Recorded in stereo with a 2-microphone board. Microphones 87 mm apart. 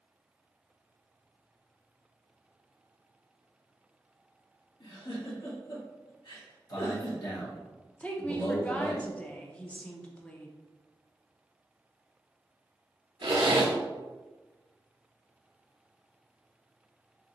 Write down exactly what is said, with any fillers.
Five down. Take me Below for God right. today, he seemed to plead.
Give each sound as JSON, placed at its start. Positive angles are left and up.
{"t": 4.8, "sound": "a giggle", "side_deg": 65, "distance_m": 1.6}
{"t": 6.7, "sound": "a man speaking", "side_deg": 45, "distance_m": 1.0}
{"t": 8.0, "sound": "a woman speaking", "side_deg": 15, "distance_m": 0.7}
{"t": 13.2, "sound": "a zipper", "side_deg": -60, "distance_m": 0.9}